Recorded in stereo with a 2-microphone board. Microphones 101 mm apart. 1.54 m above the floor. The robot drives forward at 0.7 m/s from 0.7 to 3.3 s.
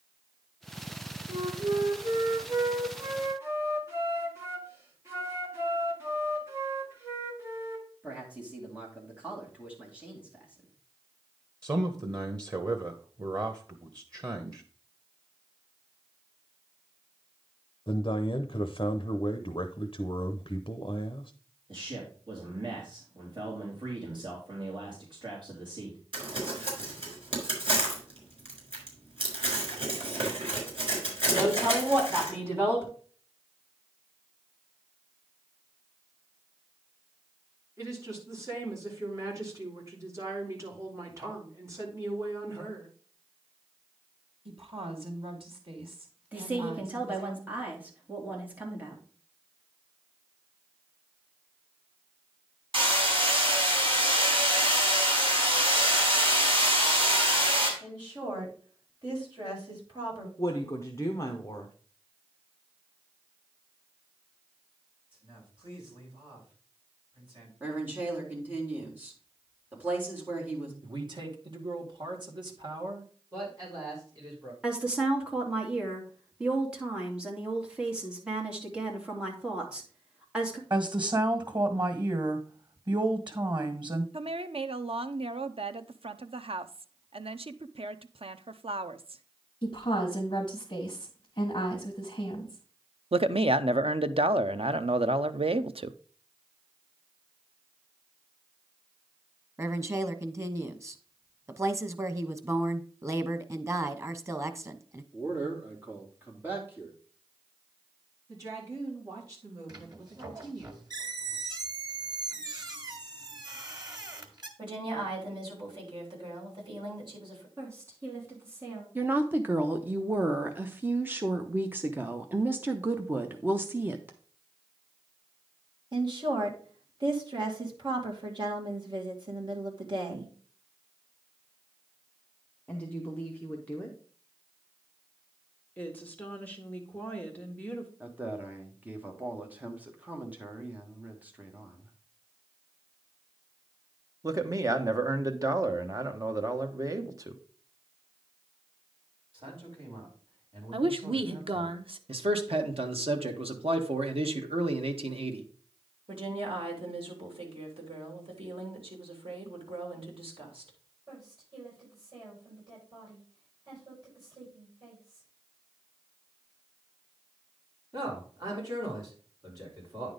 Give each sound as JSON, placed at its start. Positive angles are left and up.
{"t": 1.3, "sound": "a flute", "side_deg": -70, "distance_m": 0.9}
{"t": 8.0, "sound": "a man speaking", "side_deg": -10, "distance_m": 2.5}
{"t": 11.6, "sound": "a man speaking", "side_deg": -40, "distance_m": 0.8}
{"t": 17.9, "sound": "a man speaking", "side_deg": 50, "distance_m": 0.6}
{"t": 21.7, "sound": "a man speaking", "side_deg": -50, "distance_m": 3.0}
{"t": 26.1, "sound": "crumpling", "side_deg": -60, "distance_m": 4.5}
{"t": 31.3, "sound": "a woman speaking", "side_deg": -25, "distance_m": 6.5}
{"t": 37.8, "sound": "a woman speaking", "side_deg": -30, "distance_m": 3.0}
{"t": 44.5, "sound": "a woman speaking", "side_deg": -75, "distance_m": 1.7}
{"t": 46.3, "sound": "a woman speaking", "side_deg": -15, "distance_m": 3.0}
{"t": 52.7, "sound": "hammering", "side_deg": -60, "distance_m": 4.0}
{"t": 57.8, "sound": "a woman speaking", "side_deg": -40, "distance_m": 7.0}
{"t": 60.4, "sound": "a woman speaking", "side_deg": 30, "distance_m": 1.0}
{"t": 65.1, "sound": "a man speaking", "side_deg": -50, "distance_m": 6.5}
{"t": 67.6, "sound": "a woman speaking", "side_deg": -15, "distance_m": 3.5}
{"t": 70.8, "sound": "a man speaking", "side_deg": -50, "distance_m": 2.0}
{"t": 73.3, "sound": "a man speaking", "side_deg": -35, "distance_m": 4.0}
{"t": 74.6, "sound": "a woman speaking", "side_deg": -10, "distance_m": 2.5}
{"t": 80.7, "sound": "a woman speaking", "side_deg": -55, "distance_m": 1.5}
{"t": 84.1, "sound": "a woman speaking", "side_deg": -70, "distance_m": 0.7}
{"t": 89.6, "sound": "a woman speaking", "side_deg": 50, "distance_m": 1.5}
{"t": 93.1, "sound": "a man speaking", "side_deg": -70, "distance_m": 0.5}
{"t": 99.6, "sound": "a woman speaking", "side_deg": -30, "distance_m": 0.9}
{"t": 105.1, "sound": "a man speaking", "side_deg": -20, "distance_m": 3.0}
{"t": 108.3, "sound": "a woman speaking", "side_deg": -35, "distance_m": 3.5}
{"t": 109.7, "sound": "a squeak", "side_deg": -45, "distance_m": 1.6}
{"t": 114.6, "sound": "a woman speaking", "side_deg": -50, "distance_m": 6.0}
{"t": 117.6, "sound": "a woman speaking", "side_deg": -25, "distance_m": 2.5}
{"t": 119.0, "sound": "a woman speaking", "side_deg": -20, "distance_m": 0.7}
{"t": 125.9, "sound": "a woman speaking", "side_deg": -50, "distance_m": 2.0}
{"t": 132.7, "sound": "a woman speaking", "side_deg": 15, "distance_m": 1.1}
{"t": 135.8, "sound": "a woman speaking", "side_deg": 15, "distance_m": 1.7}
{"t": 138.0, "sound": "a man speaking", "side_deg": -15, "distance_m": 1.7}
{"t": 144.2, "sound": "a man speaking", "side_deg": -35, "distance_m": 1.0}
{"t": 149.3, "sound": "a man speaking", "side_deg": -55, "distance_m": 4.5}
{"t": 150.7, "sound": "a woman speaking", "side_deg": -65, "distance_m": 0.9}
{"t": 152.1, "sound": "a man speaking", "side_deg": -70, "distance_m": 1.3}
{"t": 156.1, "sound": "a woman speaking", "side_deg": -65, "distance_m": 3.0}
{"t": 161.1, "sound": "a woman speaking", "side_deg": -45, "distance_m": 6.0}
{"t": 167.9, "sound": "a man speaking", "side_deg": -35, "distance_m": 3.5}